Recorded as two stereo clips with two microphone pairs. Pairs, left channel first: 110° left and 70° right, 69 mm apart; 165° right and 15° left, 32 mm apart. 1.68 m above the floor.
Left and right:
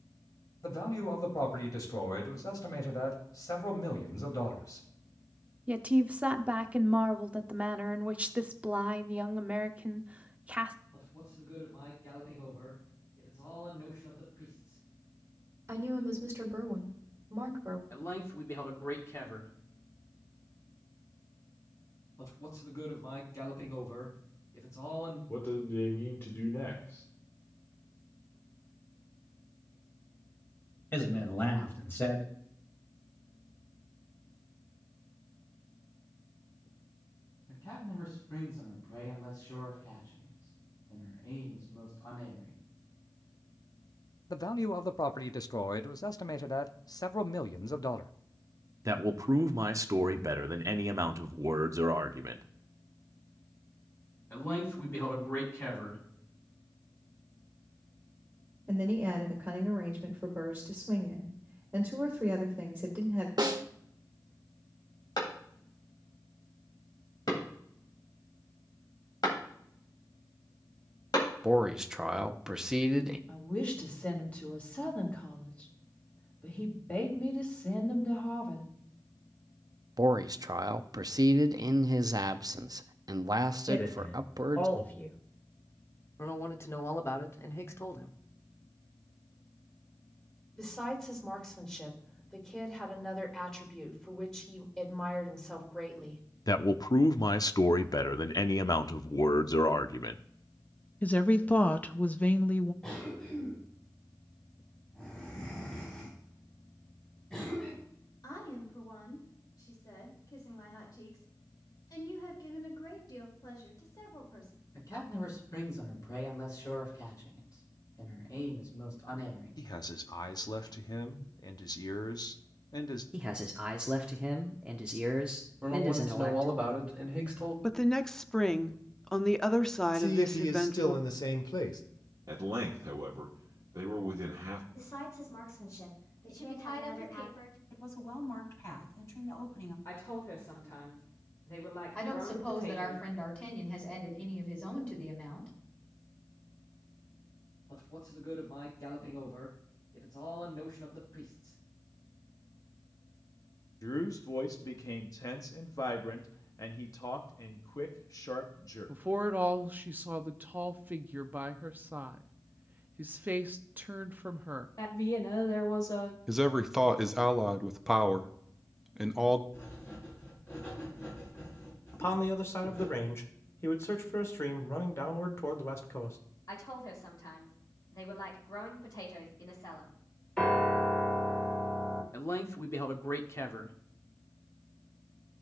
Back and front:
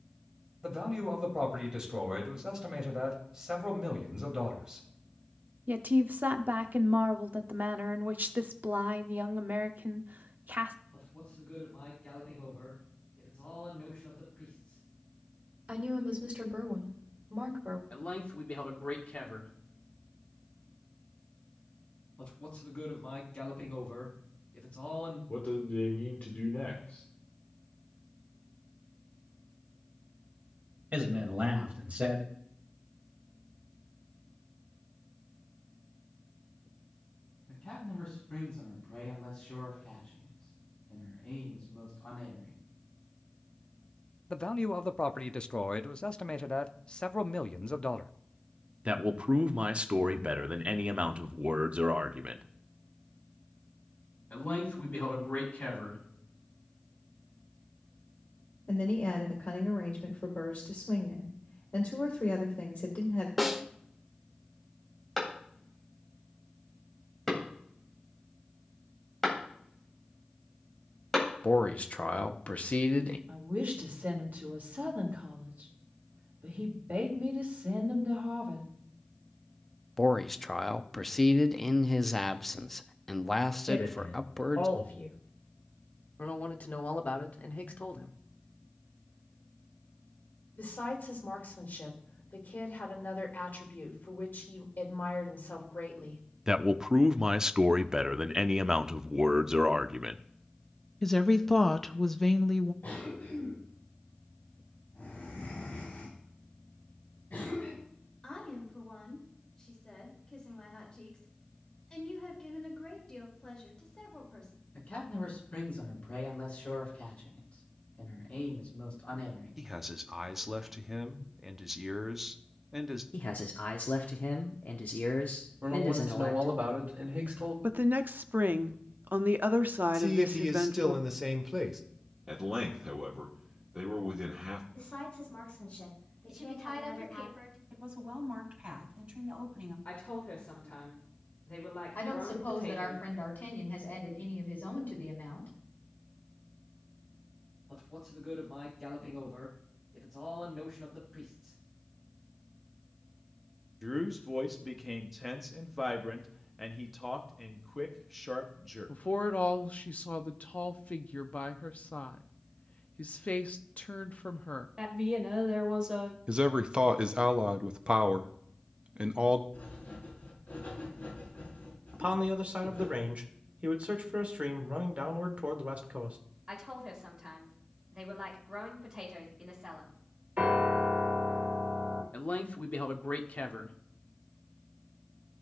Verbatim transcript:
The value of the property destroyed was estimated at several millions of dollars. Yetive sat back and marveled at the manner in which this blithe young American cast. What's the good of my galloping over if it's all a notion of the priests? I knew him as Mister Berwin, Mark Berwin. At length we beheld a great cavern. But what's the good of my galloping over if it's all in... What do they mean to do next? His men laughed and said, "Her cat never springs on her prey unless sure of catching it, and her aim is most unerring." The value of the property destroyed was estimated at several millions of dollars. That will prove my story better than any amount of words or argument. At length we beheld a great cavern. And then he added a cunning arrangement for birds to swing in, and two or three other things that didn't have... Borey's trial proceeded. I wished to send him to a southern college, but he begged me to send him to Harvard. Borey's trial proceeded in his absence and lasted for upwards... All of you. Bruno wanted to know all about it, and Higgs told him. Besides his marksmanship, the kid had another attribute for which he admired himself greatly. That will prove my story better than any amount of words or argument. His every thought was vainly... I am for one, she said, kissing my hot cheeks. And you have given a great deal of pleasure to several persons. A cat never springs on her prey unless sure of catching it, and her aim is most unerring. He has his eyes left to him, and his ears, and his... He has his eyes left to him, and his ears, and his intellect. Wanted to know all about it, and Higgs told... But the next spring, on the other side of this event... is still in the same place. At length, however, they were within half... Besides his marksmanship, the kid had another effort. It was a well-marked path entering the opening of... I told her sometimes. They were like... I don't suppose that our friend D'Artagnan has added any of his own to the amount. But what's the good of my galloping over if it's all a notion of the priests? Drew's voice became tense and vibrant, and he talked in quick, sharp jerks. Before it all, she saw the tall figure by her side, his face turned from her. At Vienna, there was a... His every thought is allied with power, and all... Upon the other side of the range, he would search for a stream running downward toward the west coast. I told her sometimes. They were like growing potatoes in a cellar. At length we beheld a great cavern.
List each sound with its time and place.
0.6 s a man speaking: 85° left, 3 m
5.7 s a woman speaking: straight ahead, 0.8 m
10.9 s a man speaking: 145° left, 5 m
15.7 s a woman speaking: 20° right, 2.5 m
17.9 s a man speaking: 155° left, 1.6 m
22.2 s a man speaking: 145° left, 4.5 m
25.3 s a man speaking: 160° left, 1.4 m
30.9 s a man speaking: 55° left, 2.5 m
37.5 s a man speaking: 155° left, 4 m
44.3 s a man speaking: 135° left, 0.5 m
48.9 s a man speaking: 30° right, 0.7 m
54.3 s a man speaking: 165° left, 5 m
58.7 s a woman speaking: 140° right, 1.6 m
63.4 s a snare drum: 70° right, 1.1 m
65.2 s a clap: 115° left, 3 m
71.4 s a man speaking: 150° right, 0.9 m
73.3 s a woman speaking: 40° left, 3 m
80.0 s a man speaking: 80° right, 0.6 m
83.7 s a woman speaking: 175° left, 1.4 m
86.2 s a man speaking: 160° left, 1.0 m
90.6 s a woman speaking: 170° right, 2.5 m
96.5 s a man speaking: 85° left, 0.5 m
101.0 s a woman speaking: 125° left, 0.6 m
102.8 s a cough: straight behind, 5 m
108.2 s a woman speaking: 130° left, 3 m
114.7 s a man speaking: 150° left, 5.5 m
119.6 s a man speaking: 95° left, 0.8 m
123.1 s a man speaking: 145° right, 0.7 m
125.6 s a man speaking: straight ahead, 2.5 m
127.6 s a woman speaking: 25° left, 0.6 m
129.9 s a man speaking: 95° left, 1.3 m
132.3 s a man speaking: 40° right, 1.4 m
134.7 s a woman speaking: 150° left, 5.5 m
136.3 s a woman speaking: 95° left, 3.5 m
137.7 s a woman speaking: 65° left, 4 m
139.8 s a woman speaking: 155° left, 2 m
141.9 s a woman speaking: straight behind, 4.5 m
147.7 s a man speaking: 110° left, 2.5 m
153.8 s a man speaking: 100° left, 0.9 m
158.9 s a woman speaking: 135° right, 0.5 m
164.8 s a woman speaking: 80° left, 1.8 m
166.3 s a man speaking: 10° left, 0.7 m
169.5 s writing: 165° left, 4.5 m
171.9 s a man speaking: 60° left, 1.4 m
176.5 s a woman speaking: 85° left, 3.5 m
180.4 s a piano: 35° left, 3.5 m
182.1 s a man speaking: 160° left, 0.9 m